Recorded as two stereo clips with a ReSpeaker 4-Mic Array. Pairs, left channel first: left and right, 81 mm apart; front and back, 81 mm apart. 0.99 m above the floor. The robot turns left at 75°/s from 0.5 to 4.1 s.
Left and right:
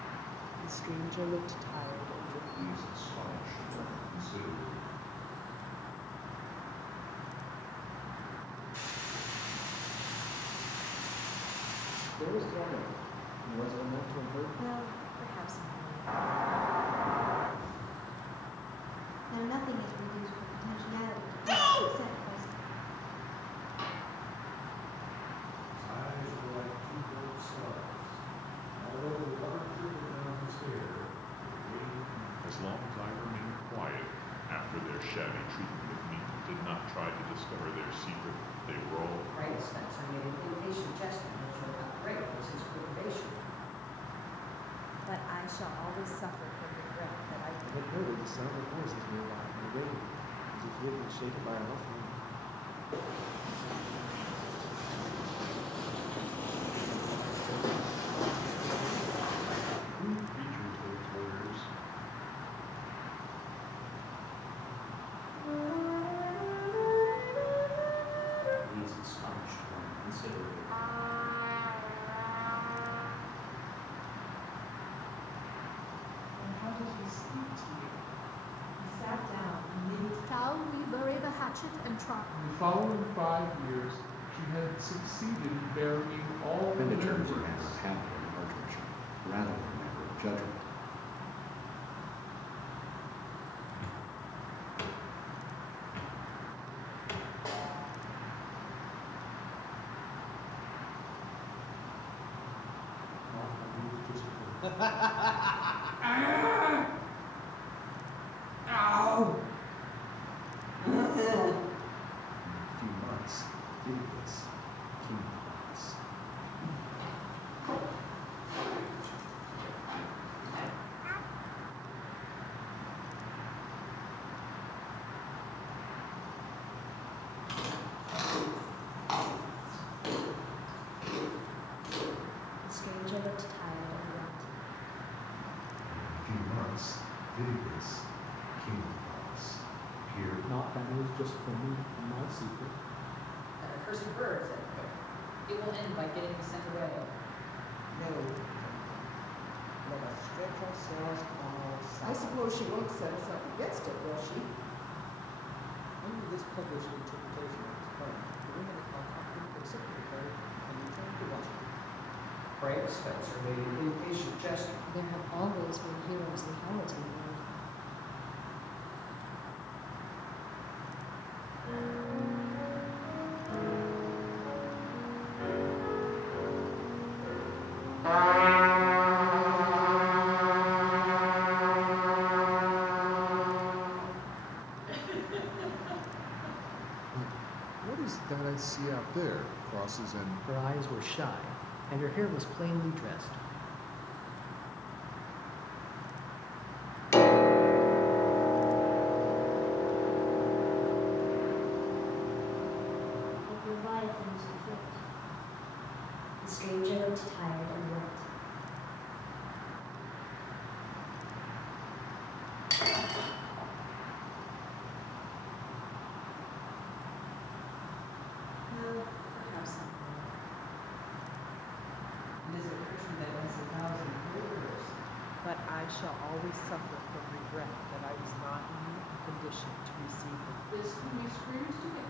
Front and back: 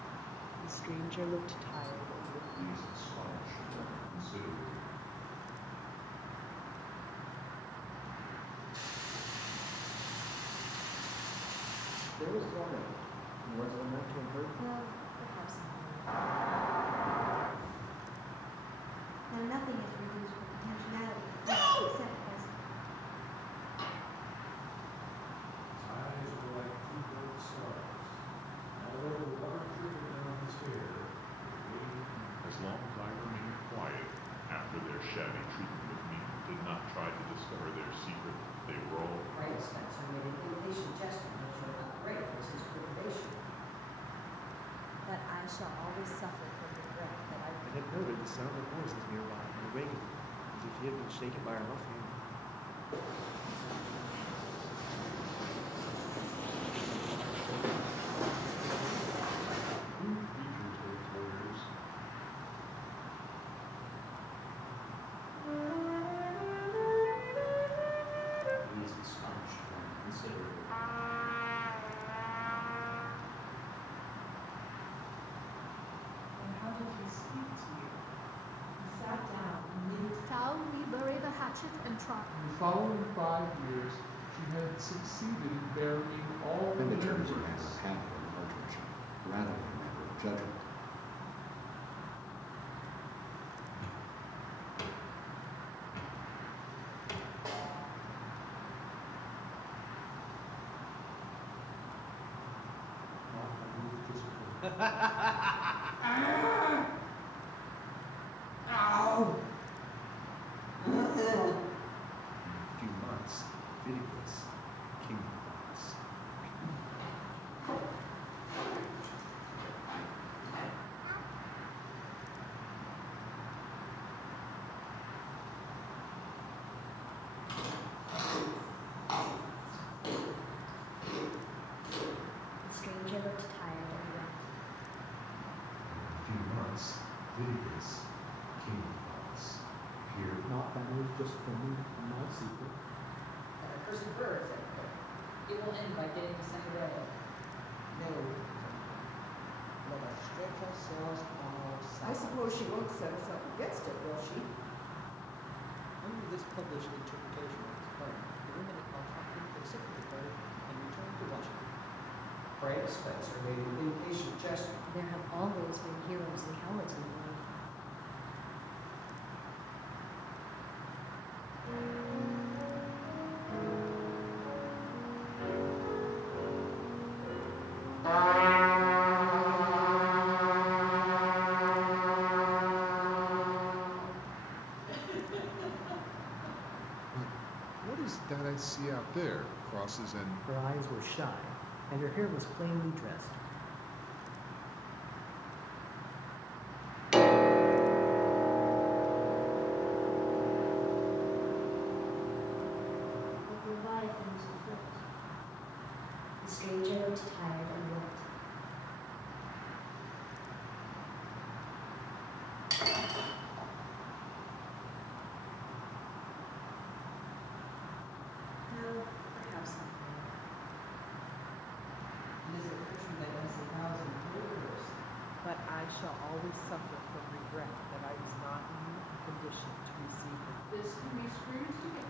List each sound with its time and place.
0.6 s a woman speaking: 40° right, 0.5 m; by 2.4 s 175° right, 0.5 m
2.5 s a man speaking: 105° right, 2.5 m; by 4.9 s 135° left, 2.5 m
8.7 s frying: 155° left, 5 m
12.2 s a man speaking: 110° left, 1.3 m
14.6 s a woman speaking: 175° left, 1.4 m
16.1 s a doorbell: 30° right, 1.7 m
17.6 s an explosion: 170° right, 2 m
19.3 s a woman speaking: 125° left, 1.3 m
21.5 s a shout: 175° right, 1.4 m
23.8 s a snare drum: 30° right, 2.5 m
25.7 s a man speaking: 30° right, 4.5 m
32.4 s a man speaking: 150° right, 0.8 m
39.4 s a man speaking: 165° left, 5 m
45.1 s a woman speaking: 145° left, 1.0 m
47.6 s a man speaking: 100° right, 0.8 m
52.9 s footsteps: 15° right, 4 m; by 59.8 s 140° left, 3.5 m
59.9 s a man speaking: straight ahead, 1.5 m
65.4 s a flute: 95° left, 0.9 m
68.7 s a man speaking: 25° right, 3 m
70.7 s a trumpet: 65° right, 0.6 m
76.4 s a woman speaking: 120° left, 3 m
78.8 s a woman speaking: 145° left, 4.5 m
80.3 s a woman speaking: 135° left, 0.8 m
82.3 s a woman speaking: 155° right, 1.2 m
86.8 s a man speaking: 150° right, 1.0 m
93.7 s a cupboard door: 35° left, 1.1 m
97.5 s a snare drum: 140° left, 2.5 m
103.3 s a man speaking: 135° left, 1.7 m
104.6 s laughter: 105° left, 0.9 m
106.0 s a shout: 30° right, 1.7 m
112.4 s a man speaking: 105° right, 1.1 m
116.6 s a zipper: 45° right, 2.5 m
121.0 s a child speaking: 155° right, 0.5 m
127.5 s chewing: straight ahead, 2.5 m
132.6 s a woman speaking: 70° right, 1.2 m
135.9 s a man speaking: 160° left, 2.5 m
140.5 s a man speaking: 175° left, 0.8 m
143.6 s a man speaking: 5° left, 3 m
147.9 s a woman speaking: 40° left, 1.3 m
152.0 s a woman speaking: 50° right, 1.4 m
156.0 s a man speaking: 90° left, 0.7 m
162.6 s a man speaking: 20° left, 3.5 m
164.9 s a woman speaking: 110° left, 1.0 m
171.6 s a piano: 170° right, 2.5 m
178.0 s a trumpet: 20° right, 1.8 m
184.9 s a giggle: 15° right, 2 m
187.1 s a man speaking: 95° right, 0.5 m
190.5 s a man speaking: 155° right, 0.6 m
197.1 s a piano: 100° left, 0.7 m
203.5 s a woman speaking: straight ahead, 1.5 m
206.4 s a woman speaking: 150° left, 3 m
212.7 s dishes clattering: 140° left, 1.7 m
218.7 s a woman speaking: 80° left, 2.0 m
222.4 s a woman speaking: 20° right, 5 m
225.4 s a woman speaking: 35° left, 0.5 m
230.7 s a woman speaking: 45° right, 1.9 m